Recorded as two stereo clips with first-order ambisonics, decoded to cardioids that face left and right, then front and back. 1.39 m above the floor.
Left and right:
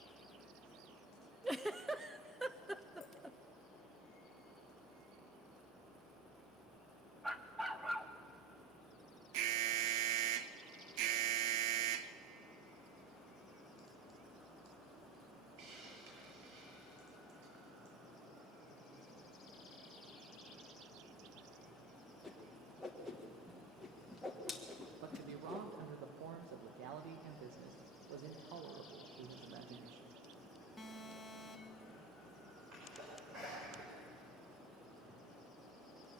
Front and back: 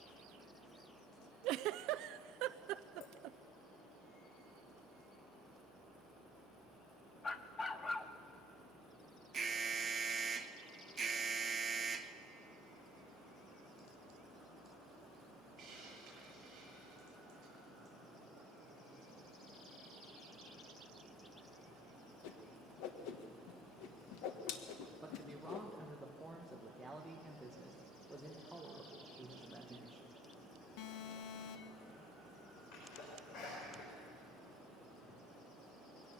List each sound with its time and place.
1.4 s a giggle: 175° right, 0.5 m
3.0 s a clink: 20° left, 4 m
7.2 s a dog barking: 25° right, 0.8 m
9.3 s an alarm: 105° right, 0.7 m
15.6 s a hiss: 105° right, 8.5 m
22.2 s a whoosh: straight ahead, 1.6 m
25.0 s a man speaking: 95° right, 1.2 m
30.8 s an alarm: 5° left, 1.4 m
32.7 s a sneeze: 35° right, 6 m